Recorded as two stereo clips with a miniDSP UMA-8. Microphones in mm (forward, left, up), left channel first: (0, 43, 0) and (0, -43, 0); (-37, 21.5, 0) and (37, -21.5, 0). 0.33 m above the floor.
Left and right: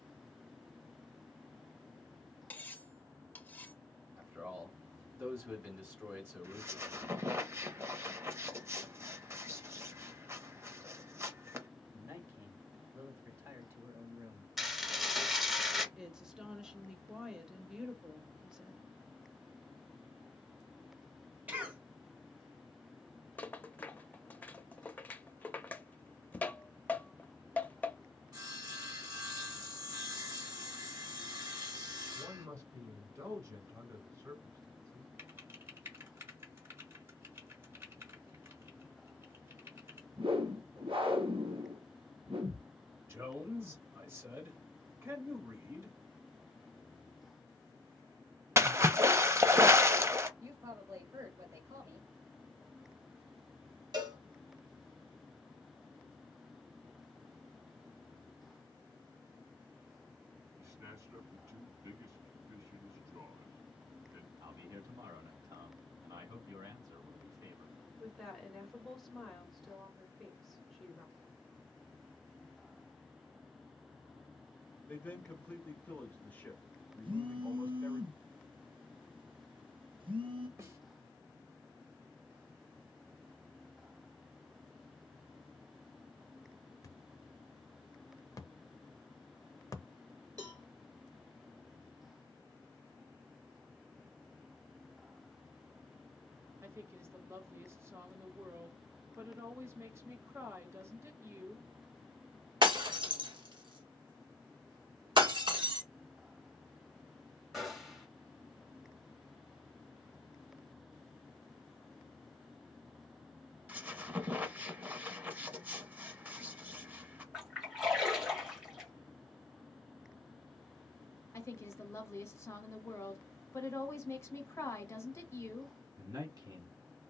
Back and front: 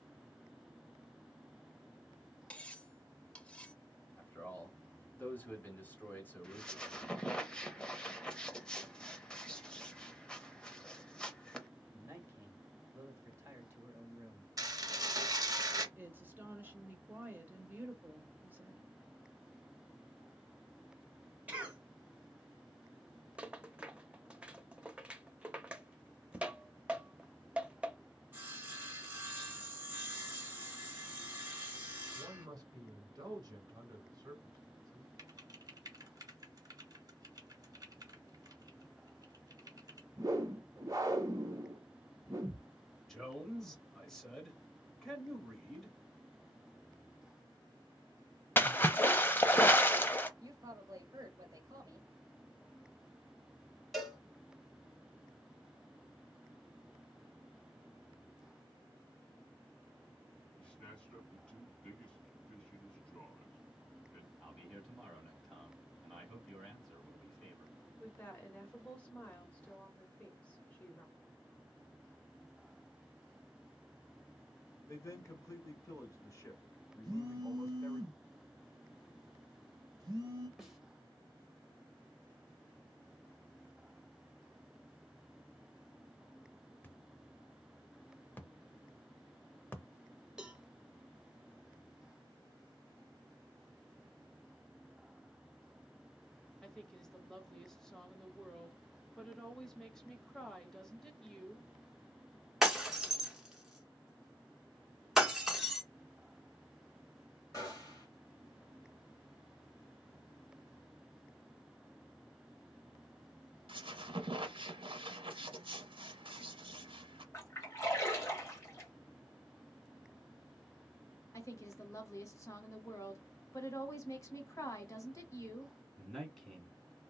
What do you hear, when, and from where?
2.5 s cutlery clinking: 105° left, 0.5 m
4.2 s a man speaking: 150° right, 1.9 m
6.4 s a squeak: 135° right, 0.7 m
11.9 s a man speaking: 65° right, 1.3 m
14.6 s dishes clattering: 5° right, 0.7 m
16.0 s a woman speaking: 20° right, 0.9 m
21.5 s a cough: 70° right, 1.2 m
23.4 s a rattle: 35° left, 0.5 m
28.3 s sawing: 90° right, 1.8 m
32.1 s a man speaking: 50° right, 1.9 m
35.2 s typing on a keyboard: 45° right, 1.7 m
40.2 s a whoosh: 80° right, 1.0 m
43.1 s a man speaking: 130° right, 1.4 m
48.6 s a splash: 145° right, 0.5 m
50.4 s a woman speaking: 50° right, 1.2 m
53.9 s a cowbell: 125° right, 1.2 m
60.6 s a man speaking: 135° right, 2.5 m
64.4 s a man speaking: 125° right, 2.0 m
68.0 s a woman speaking: straight behind, 1.0 m
74.9 s a man speaking: 145° left, 1.7 m
77.0 s a phone buzzing: 70° right, 0.8 m
80.6 s a snare drum: 115° right, 1.0 m
86.8 s a thud: 95° left, 0.6 m
90.4 s a cowbell: 110° right, 1.1 m
96.6 s a woman speaking: 130° right, 1.1 m
102.6 s breaking glass: 115° right, 1.2 m
107.5 s a gunshot: straight behind, 1.9 m
113.7 s a squeak: 20° right, 0.7 m
117.3 s a splash: 170° right, 1.8 m
121.3 s a woman speaking: 125° left, 1.0 m
126.0 s a man speaking: 130° right, 2 m